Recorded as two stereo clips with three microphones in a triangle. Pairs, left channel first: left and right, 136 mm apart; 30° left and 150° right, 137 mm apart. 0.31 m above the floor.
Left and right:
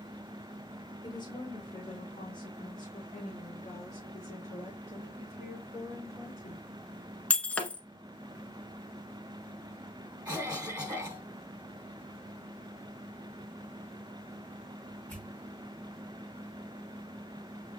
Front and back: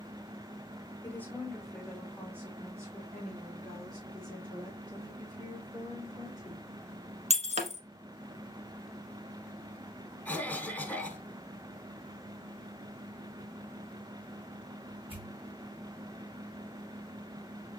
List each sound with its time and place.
1.0 s a woman speaking: 85° left, 1.2 m; by 6.7 s 155° left, 5 m
7.3 s breaking glass: 170° left, 0.9 m
10.2 s a cough: 35° right, 1.3 m
15.1 s a pop: 165° left, 3 m